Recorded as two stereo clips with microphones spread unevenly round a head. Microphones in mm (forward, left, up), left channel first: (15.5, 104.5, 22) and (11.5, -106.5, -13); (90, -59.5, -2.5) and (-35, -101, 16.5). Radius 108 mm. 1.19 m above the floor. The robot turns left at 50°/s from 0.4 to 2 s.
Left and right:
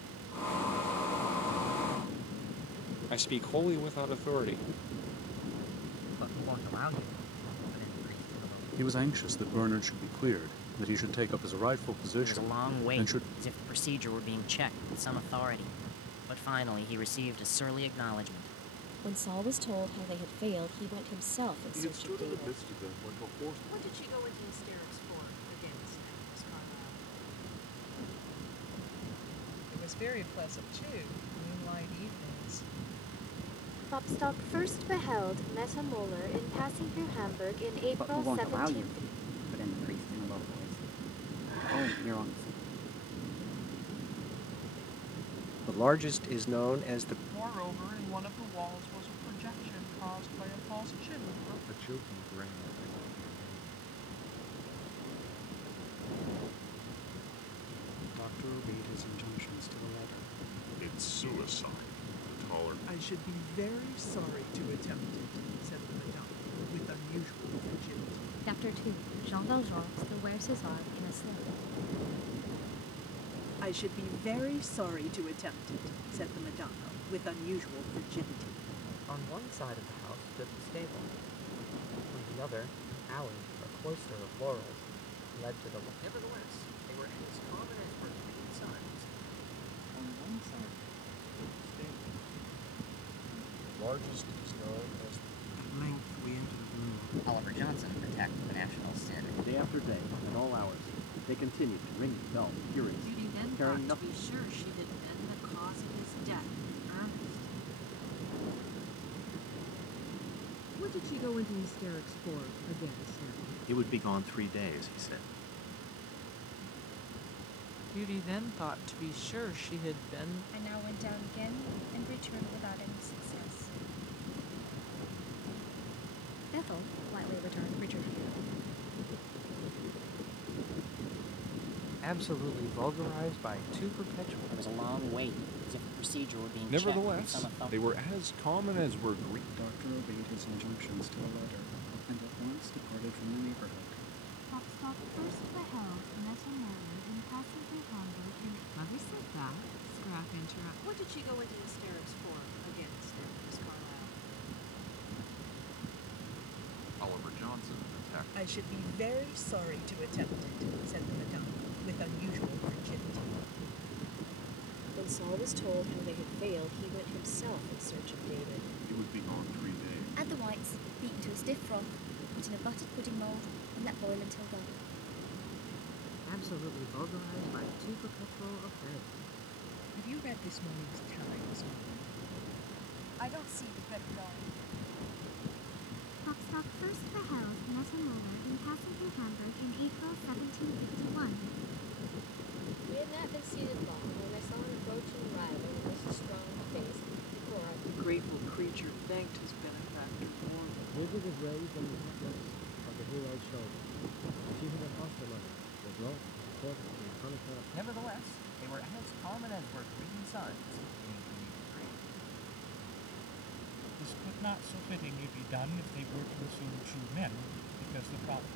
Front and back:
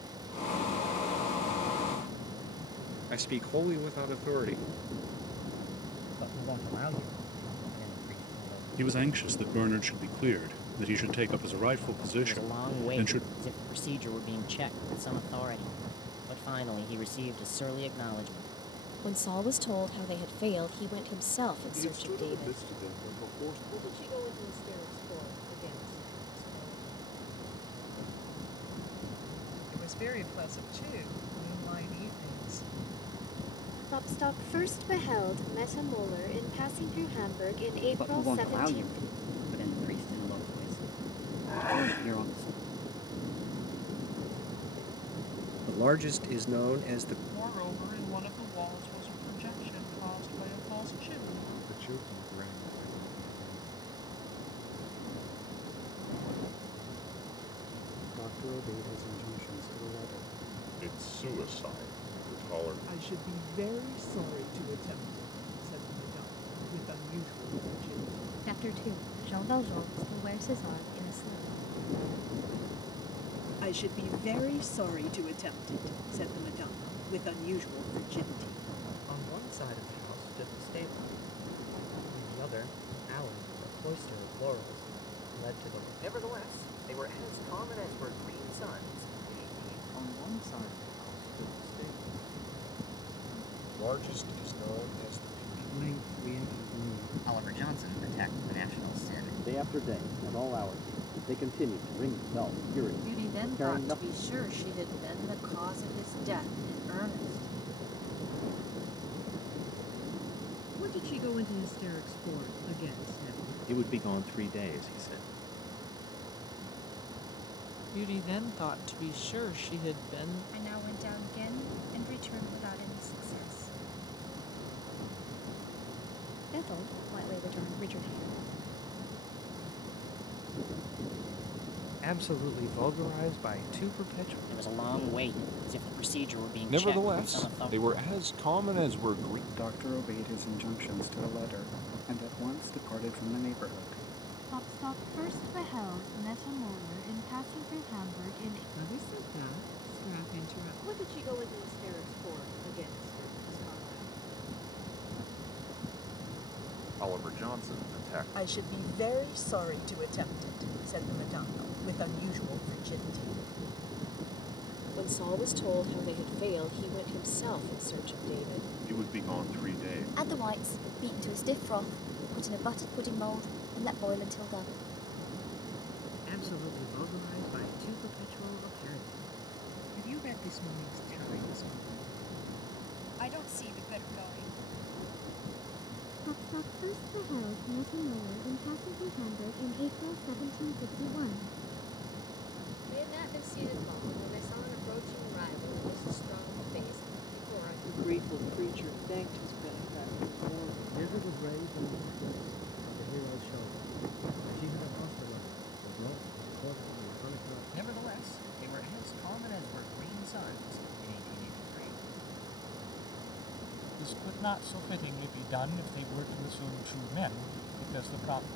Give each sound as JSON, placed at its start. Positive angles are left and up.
{"t": 3.1, "sound": "a man speaking", "azimuth_deg": 155}
{"t": 6.2, "sound": "a man speaking", "azimuth_deg": 70}
{"t": 8.8, "sound": "a man speaking", "azimuth_deg": -155}
{"t": 12.2, "sound": "a man speaking", "azimuth_deg": 70}
{"t": 19.0, "sound": "a woman speaking", "azimuth_deg": -30}
{"t": 21.7, "sound": "a man speaking", "azimuth_deg": -5}
{"t": 23.7, "sound": "a woman speaking", "azimuth_deg": 85}
{"t": 29.7, "sound": "a woman speaking", "azimuth_deg": 40}
{"t": 33.9, "sound": "a woman speaking", "azimuth_deg": -5}
{"t": 38.0, "sound": "a man speaking", "azimuth_deg": -10}
{"t": 41.5, "sound": "dishes clattering", "azimuth_deg": -55}
{"t": 45.7, "sound": "a man speaking", "azimuth_deg": 175}
{"t": 47.3, "sound": "a woman speaking", "azimuth_deg": -5}
{"t": 51.7, "sound": "a man speaking", "azimuth_deg": 5}
{"t": 58.1, "sound": "a man speaking", "azimuth_deg": 95}
{"t": 60.8, "sound": "a man speaking", "azimuth_deg": 105}
{"t": 62.9, "sound": "a woman speaking", "azimuth_deg": 135}
{"t": 68.5, "sound": "a woman speaking", "azimuth_deg": 60}
{"t": 73.6, "sound": "a woman speaking", "azimuth_deg": -5}
{"t": 79.1, "sound": "a man speaking", "azimuth_deg": 10}
{"t": 86.0, "sound": "a man speaking", "azimuth_deg": -55}
{"t": 89.9, "sound": "a man speaking", "azimuth_deg": -40}
{"t": 93.7, "sound": "a man speaking", "azimuth_deg": -25}
{"t": 95.6, "sound": "a man speaking", "azimuth_deg": 75}
{"t": 97.2, "sound": "a man speaking", "azimuth_deg": 45}
{"t": 99.5, "sound": "a man speaking", "azimuth_deg": 110}
{"t": 103.0, "sound": "a woman speaking", "azimuth_deg": -100}
{"t": 110.8, "sound": "a woman speaking", "azimuth_deg": 15}
{"t": 113.7, "sound": "a man speaking", "azimuth_deg": 65}
{"t": 117.9, "sound": "a woman speaking", "azimuth_deg": -10}
{"t": 120.5, "sound": "a woman speaking", "azimuth_deg": 40}
{"t": 126.5, "sound": "a woman speaking", "azimuth_deg": 50}
{"t": 132.0, "sound": "a man speaking", "azimuth_deg": 0}
{"t": 134.5, "sound": "a man speaking", "azimuth_deg": -20}
{"t": 136.7, "sound": "a man speaking", "azimuth_deg": -120}
{"t": 139.5, "sound": "a man speaking", "azimuth_deg": -55}
{"t": 144.5, "sound": "a woman speaking", "azimuth_deg": -80}
{"t": 148.8, "sound": "a woman speaking", "azimuth_deg": 70}
{"t": 150.8, "sound": "a woman speaking", "azimuth_deg": 110}
{"t": 157.0, "sound": "a man speaking", "azimuth_deg": -90}
{"t": 158.3, "sound": "a woman speaking", "azimuth_deg": -40}
{"t": 165.0, "sound": "a woman speaking", "azimuth_deg": -35}
{"t": 168.9, "sound": "a man speaking", "azimuth_deg": -80}
{"t": 170.2, "sound": "a woman speaking", "azimuth_deg": -40}
{"t": 176.3, "sound": "a man speaking", "azimuth_deg": 15}
{"t": 180.0, "sound": "a woman speaking", "azimuth_deg": 40}
{"t": 183.2, "sound": "a woman speaking", "azimuth_deg": -10}
{"t": 186.3, "sound": "a woman speaking", "azimuth_deg": 90}
{"t": 192.9, "sound": "a woman speaking", "azimuth_deg": 35}
{"t": 197.9, "sound": "a woman speaking", "azimuth_deg": 75}
{"t": 200.9, "sound": "a man speaking", "azimuth_deg": 25}
{"t": 207.7, "sound": "a man speaking", "azimuth_deg": 10}
{"t": 214.0, "sound": "a man speaking", "azimuth_deg": -35}